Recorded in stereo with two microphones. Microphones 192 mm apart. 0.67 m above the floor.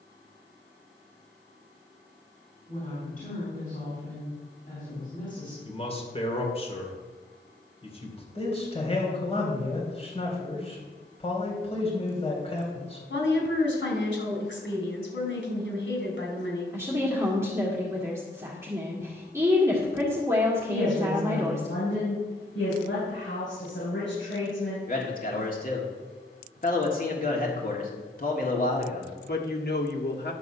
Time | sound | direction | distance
2.7 | a woman speaking | 45° left (ahead or behind) | 4 m
5.7 | a man speaking | 30° left (ahead or behind) | 2.5 m
8.3 | a man speaking | 30° left (ahead or behind) | 3.5 m
13.1 | a woman speaking | 75° left (ahead or behind) | 3.5 m
16.7 | a woman speaking | 15° right (ahead or behind) | 1.8 m
20.7 | a woman speaking | 80° left | 4.5 m
24.9 | a man speaking | 45° left (ahead or behind) | 1.8 m
29.2 | a woman speaking | 60° left (ahead or behind) | 1.4 m